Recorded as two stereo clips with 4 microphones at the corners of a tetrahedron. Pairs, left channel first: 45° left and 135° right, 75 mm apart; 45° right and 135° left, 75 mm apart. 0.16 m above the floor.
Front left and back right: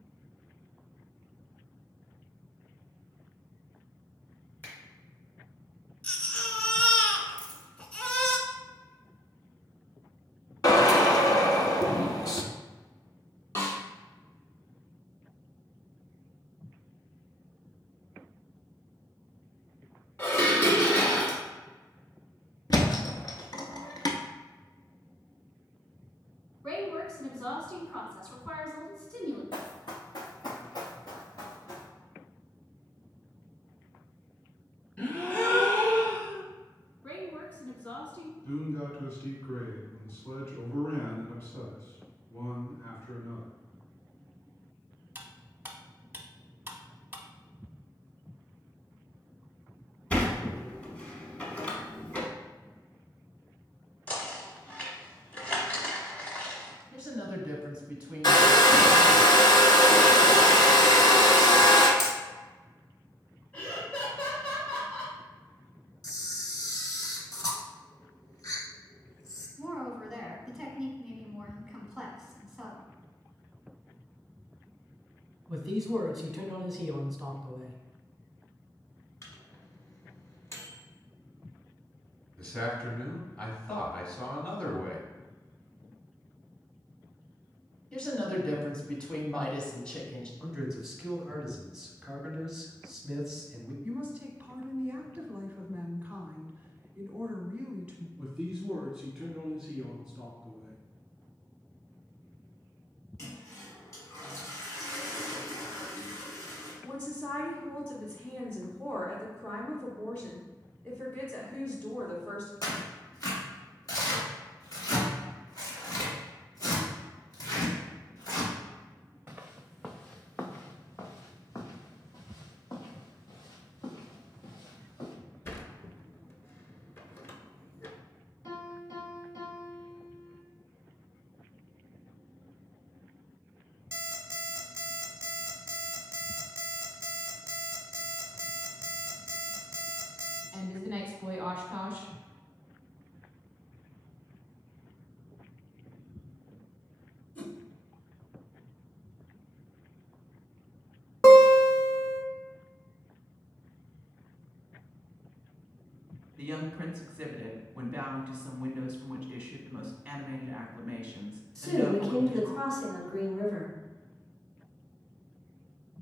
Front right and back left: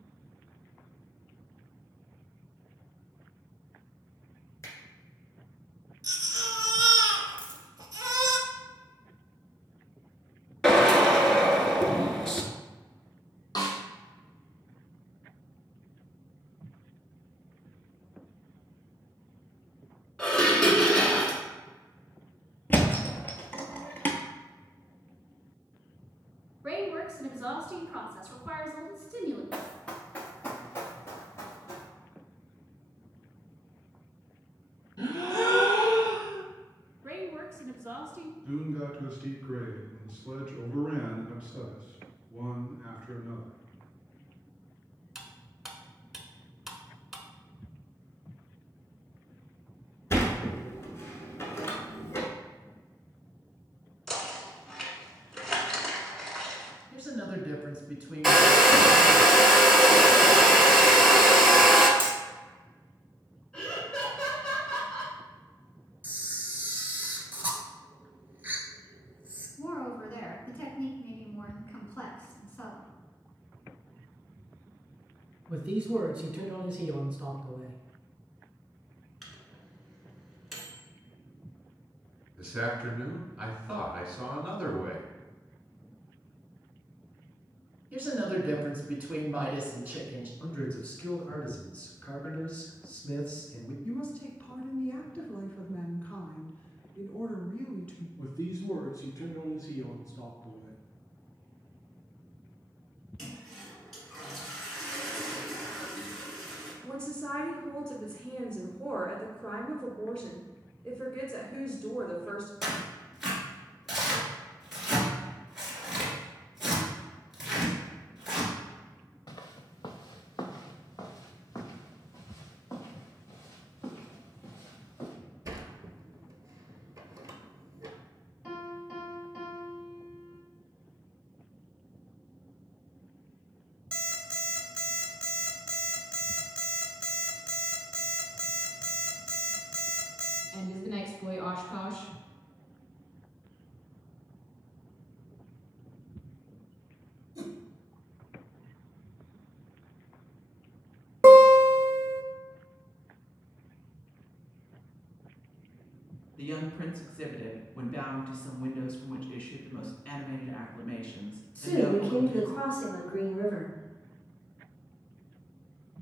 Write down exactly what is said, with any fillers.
An exhausting process requires a little stimulant. Rain works in exhausting. Boone got to a steep grade and the sledge overran and upset us, one after another. Another difference between moreover there, the technique may be more complex and subtle. With these words, he turned on his heel and stalked away. This afternoon, I thought I saw another way. Here's another difference between Midas and chicken. Hundreds of skilled artisans, carpenters, smiths, and we... You must take part in the active life of mankind in order really to... With these words, he turned on his heel and stalked away. When society holds up its hands in horror at the crime of abortion, it forgets at whose door the first... And is the next boy Oshkosh? The young prince exhibited when bowing to some windows from which issued the most animated acclamations. Soon we came to the crossing on Green River.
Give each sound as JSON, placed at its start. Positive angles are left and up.
{"t": 4.6, "sound": "a finger snap", "azimuth_deg": -15, "distance_m": 1.6}
{"t": 6.0, "sound": "a baby crying", "azimuth_deg": 115, "distance_m": 0.7}
{"t": 7.4, "sound": "a dropped coin", "azimuth_deg": 70, "distance_m": 0.9}
{"t": 10.6, "sound": "a drill", "azimuth_deg": 40, "distance_m": 0.7}
{"t": 13.6, "sound": "a snare drum", "azimuth_deg": -15, "distance_m": 1.2}
{"t": 20.2, "sound": "dishes clattering", "azimuth_deg": 30, "distance_m": 0.9}
{"t": 22.7, "sound": "a thud", "azimuth_deg": 20, "distance_m": 0.6}
{"t": 26.6, "sound": "a woman speaking", "azimuth_deg": 95, "distance_m": 1.7}
{"t": 29.5, "sound": "running footsteps", "azimuth_deg": 40, "distance_m": 1.0}
{"t": 35.0, "sound": "a gasp", "azimuth_deg": -30, "distance_m": 1.0}
{"t": 37.0, "sound": "a woman speaking", "azimuth_deg": 95, "distance_m": 1.4}
{"t": 38.4, "sound": "a man speaking", "azimuth_deg": 70, "distance_m": 1.9}
{"t": 45.1, "sound": "cutlery clinking", "azimuth_deg": -145, "distance_m": 0.6}
{"t": 50.1, "sound": "a sliding door", "azimuth_deg": -20, "distance_m": 0.9}
{"t": 54.1, "sound": "knocking", "azimuth_deg": 30, "distance_m": 1.0}
{"t": 56.9, "sound": "a woman speaking", "azimuth_deg": 175, "distance_m": 1.2}
{"t": 58.2, "sound": "a hair dryer", "azimuth_deg": 45, "distance_m": 0.8}
{"t": 62.0, "sound": "hammering", "azimuth_deg": 70, "distance_m": 1.8}
{"t": 63.5, "sound": "laughter", "azimuth_deg": 10, "distance_m": 1.0}
{"t": 66.0, "sound": "a camera shutter", "azimuth_deg": 75, "distance_m": 0.8}
{"t": 69.6, "sound": "a woman speaking", "azimuth_deg": -55, "distance_m": 1.1}
{"t": 75.5, "sound": "a man speaking", "azimuth_deg": 135, "distance_m": 1.2}
{"t": 79.2, "sound": "a microwave", "azimuth_deg": 45, "distance_m": 1.0}
{"t": 82.4, "sound": "a man speaking", "azimuth_deg": 90, "distance_m": 1.3}
{"t": 87.9, "sound": "a woman speaking", "azimuth_deg": 105, "distance_m": 1.1}
{"t": 90.4, "sound": "a man speaking", "azimuth_deg": -60, "distance_m": 1.1}
{"t": 93.8, "sound": "a woman speaking", "azimuth_deg": -85, "distance_m": 1.1}
{"t": 98.2, "sound": "a man speaking", "azimuth_deg": -55, "distance_m": 1.5}
{"t": 103.2, "sound": "a toilet flushing", "azimuth_deg": 45, "distance_m": 1.7}
{"t": 106.8, "sound": "a woman speaking", "azimuth_deg": 15, "distance_m": 1.3}
{"t": 112.6, "sound": "tearing paper", "azimuth_deg": 50, "distance_m": 1.6}
{"t": 119.3, "sound": "footsteps", "azimuth_deg": -70, "distance_m": 0.6}
{"t": 125.5, "sound": "a sliding door", "azimuth_deg": 100, "distance_m": 0.5}
{"t": 128.4, "sound": "a piano", "azimuth_deg": 65, "distance_m": 1.9}
{"t": 133.9, "sound": "an alarm clock", "azimuth_deg": -110, "distance_m": 0.7}
{"t": 140.5, "sound": "a woman speaking", "azimuth_deg": -105, "distance_m": 1.2}
{"t": 147.3, "sound": "a whoosh", "azimuth_deg": 110, "distance_m": 0.6}
{"t": 151.2, "sound": "a guitar", "azimuth_deg": 85, "distance_m": 0.8}
{"t": 156.4, "sound": "a woman speaking", "azimuth_deg": -90, "distance_m": 1.1}
{"t": 161.6, "sound": "a woman speaking", "azimuth_deg": -30, "distance_m": 1.0}